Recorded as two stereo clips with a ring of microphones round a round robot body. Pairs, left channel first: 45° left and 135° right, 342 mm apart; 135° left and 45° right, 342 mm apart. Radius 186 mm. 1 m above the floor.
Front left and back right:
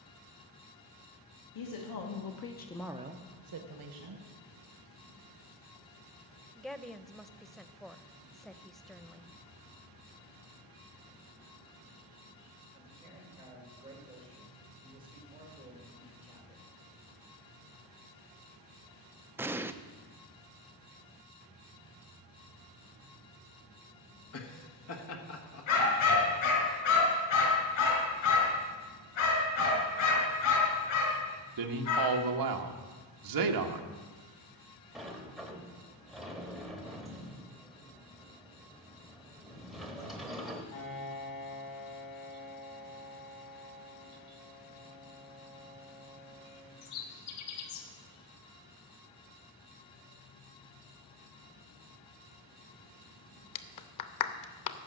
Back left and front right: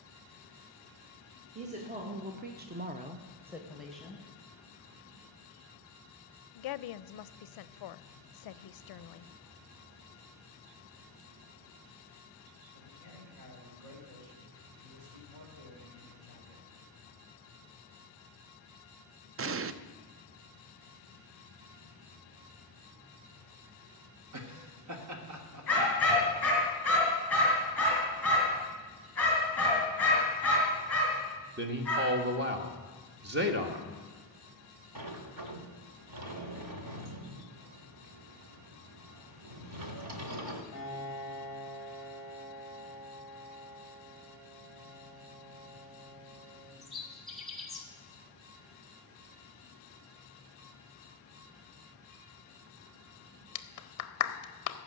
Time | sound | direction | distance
1.6 | a woman speaking | 25° left | 1.9 m
6.5 | a woman speaking | 135° left | 0.5 m
12.7 | a man speaking | 60° right | 4 m
19.4 | an explosion | 55° right | 0.5 m
24.3 | laughter | 5° right | 1.6 m
25.7 | a dog barking | 50° left | 5 m
31.6 | a man speaking | 105° right | 1.2 m
35.0 | a sliding door | 45° right | 0.8 m
40.7 | a piano | 35° left | 7 m
46.8 | a bird | 45° left | 1.6 m
53.5 | a clap | 85° left | 0.7 m